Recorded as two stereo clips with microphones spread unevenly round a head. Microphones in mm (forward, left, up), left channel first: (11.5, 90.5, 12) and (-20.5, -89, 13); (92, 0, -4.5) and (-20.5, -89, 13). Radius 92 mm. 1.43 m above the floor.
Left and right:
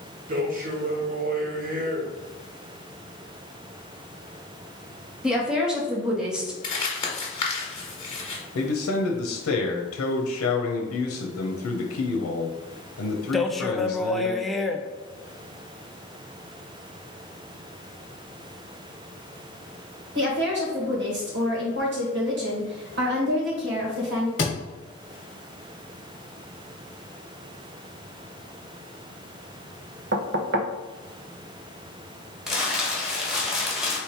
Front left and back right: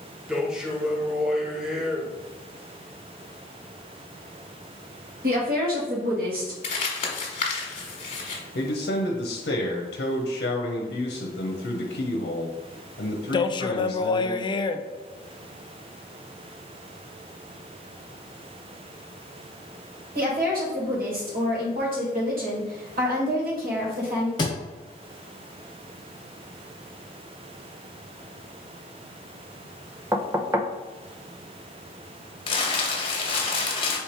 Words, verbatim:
Don't you remember why you're here? The affairs of the Buddhist. They descended the stair, Toad shouting abuse at them through the keyhole, and the three Don't friends... Don't you remember why you're here? The affairs of the Buddhist, or imported religion, are under the care of the family.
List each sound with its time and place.
0.3 s a man speaking: 55° right, 1.2 m
5.2 s a woman speaking: 175° left, 1.2 m
6.6 s crumpling: 25° left, 1.3 m
8.6 s a man speaking: 75° left, 0.8 m
13.3 s a man speaking: 10° right, 0.5 m
20.1 s a woman speaking: 125° right, 2.0 m
24.4 s a thud: 100° left, 1.3 m
30.1 s knocking: 80° right, 0.7 m
32.5 s crumpling: 10° right, 1.3 m